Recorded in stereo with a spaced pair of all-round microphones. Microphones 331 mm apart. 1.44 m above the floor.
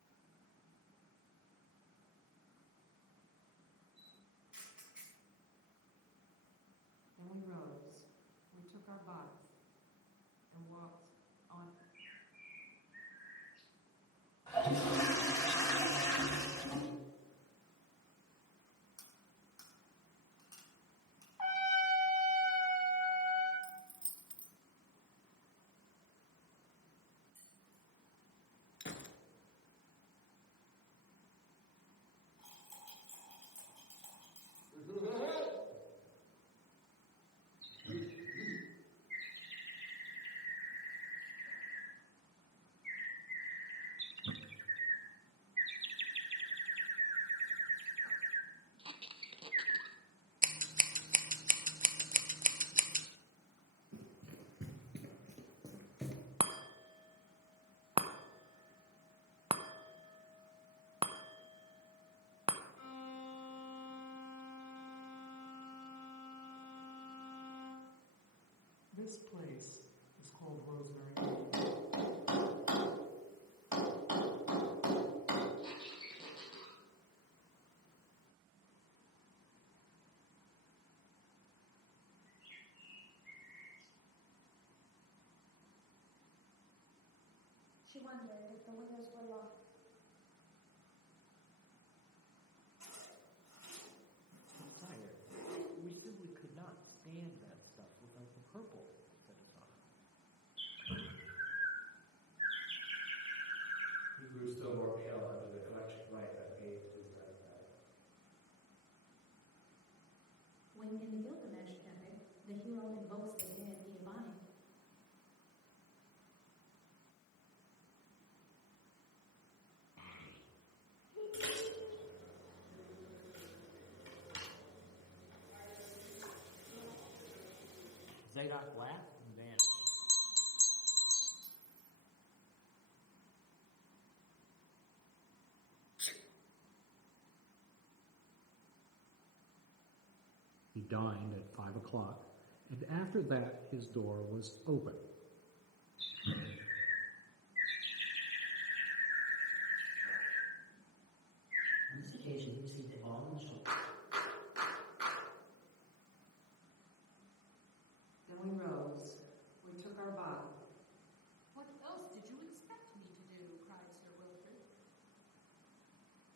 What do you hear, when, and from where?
4.0 s a camera shutter: 5° right (ahead or behind), 5.5 m
7.2 s a woman speaking: 60° right (ahead or behind), 1.8 m
11.8 s a bird: centre (ahead or behind), 7 m
14.5 s a toilet flushing: 10° left (ahead or behind), 5.5 m
19.0 s cutlery clinking: 10° right (ahead or behind), 3 m
21.4 s a trumpet: 75° left (ahead or behind), 1.9 m
23.6 s keys jangling: 35° right (ahead or behind), 0.8 m
27.3 s keys jangling: 25° left (ahead or behind), 6.5 m
28.8 s a gunshot: 35° left (ahead or behind), 0.7 m
32.4 s cutlery clinking: 70° left (ahead or behind), 4.5 m
34.7 s laughter: centre (ahead or behind), 5 m
37.6 s a bird: 60° right (ahead or behind), 5.5 m
44.0 s a bird: 60° right (ahead or behind), 0.7 m
48.8 s a squeak: 15° right (ahead or behind), 0.6 m
50.4 s scissors: 25° right (ahead or behind), 0.7 m
53.9 s running footsteps: 50° right (ahead or behind), 2 m; by 56.3 s 5° left (ahead or behind), 1.7 m
56.4 s a chime: 15° right (ahead or behind), 0.6 m
62.8 s a violin: 55° left (ahead or behind), 1.7 m
68.9 s a woman speaking: 90° left, 1.9 m
71.2 s a thud: 75° right (ahead or behind), 4 m
75.6 s a squeak: 15° left (ahead or behind), 5 m
82.3 s a bird: 80° left, 5.5 m
87.8 s a woman speaking: 10° right (ahead or behind), 3.5 m
92.8 s a zipper: 55° right (ahead or behind), 5.5 m
94.6 s a man speaking: 5° right (ahead or behind), 1.9 m
100.6 s a bird: 15° right (ahead or behind), 3 m
104.2 s a man speaking: 55° left (ahead or behind), 7.5 m
110.7 s a woman speaking: 5° left (ahead or behind), 5.5 m
113.4 s a dropped coin: 25° left (ahead or behind), 1.2 m
120.0 s a child speaking: 75° left (ahead or behind), 1.3 m
121.3 s dishes clattering: 35° right (ahead or behind), 5 m
128.2 s a man speaking: 75° left (ahead or behind), 1.0 m
129.6 s a bell: 45° left (ahead or behind), 0.7 m
131.4 s a clink: 50° left (ahead or behind), 5.5 m
136.0 s a sneeze: 35° left (ahead or behind), 0.8 m
140.8 s a man speaking: 50° right (ahead or behind), 0.5 m
146.0 s a bird: 60° left (ahead or behind), 6.5 m
151.9 s a man speaking: 85° left, 6 m
153.7 s a clap: 65° right (ahead or behind), 2.5 m
158.3 s a woman speaking: 60° left (ahead or behind), 4 m
161.6 s a woman speaking: 70° right (ahead or behind), 2 m